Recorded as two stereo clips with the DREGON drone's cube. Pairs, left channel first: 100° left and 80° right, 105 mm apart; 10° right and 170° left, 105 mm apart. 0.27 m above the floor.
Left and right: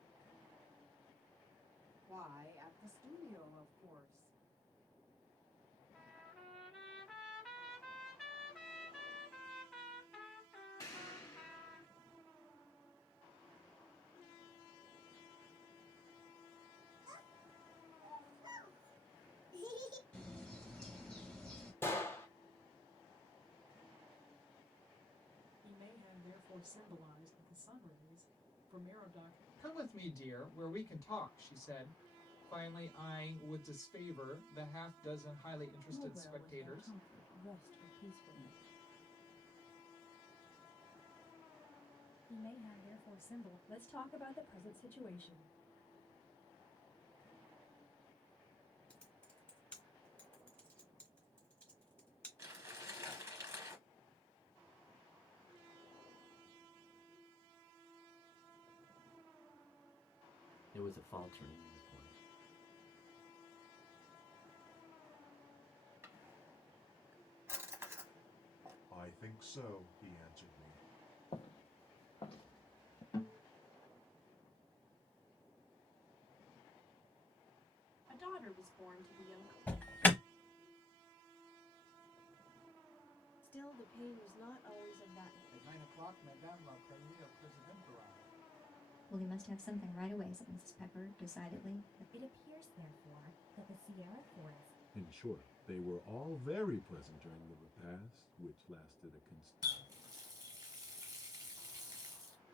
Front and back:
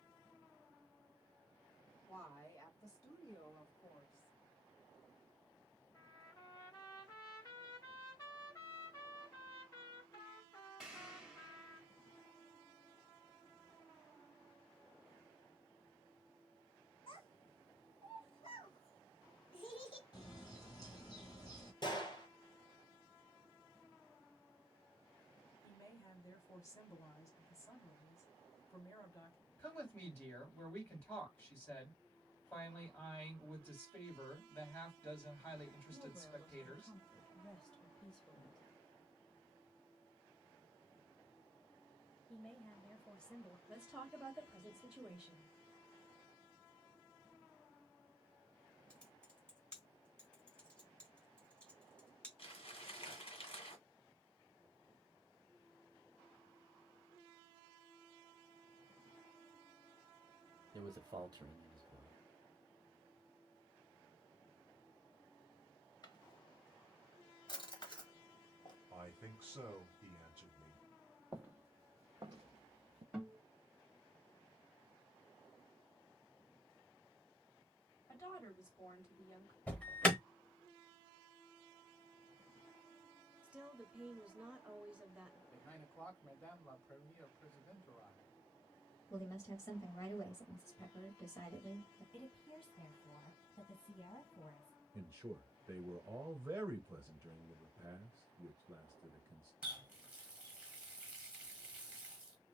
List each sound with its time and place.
2.1 s a woman speaking: 65° right, 1.4 m; by 4.3 s 20° right, 2.5 m
5.9 s a trumpet: 15° left, 1.9 m
10.8 s an explosion: 80° left, 1.9 m
17.1 s a child speaking: 35° right, 1.6 m
20.1 s a bird: 25° left, 1.7 m
21.8 s a gunshot: 35° left, 1.3 m
25.6 s a woman speaking: 60° right, 1.5 m
29.6 s a woman speaking: 55° left, 2.0 m
35.9 s a woman speaking: 60° left, 1.3 m
42.3 s a woman speaking: 60° left, 1.2 m
43.7 s a woman speaking: 100° left, 1.3 m
48.9 s typing on a keyboard: 45° left, 1.1 m
52.4 s crumpling: 20° right, 2.0 m
60.7 s a man speaking: 145° left, 1.2 m
66.0 s a drawer: 25° right, 0.8 m
68.9 s a man speaking: 120° left, 1.0 m
71.3 s footsteps: 95° left, 1.1 m; by 73.0 s 155° left, 1.1 m
73.1 s a guitar: 85° left, 1.5 m
78.1 s a woman speaking: 20° left, 1.8 m
79.7 s an alarm: 45° left, 0.9 m
83.4 s a woman speaking: 110° left, 0.9 m
85.5 s a man speaking: 75° right, 1.3 m
89.1 s a woman speaking: 20° left, 1.5 m
92.1 s a woman speaking: 25° right, 2 m
94.9 s a man speaking: 165° right, 1.1 m
99.6 s a running tap: 115° right, 1.1 m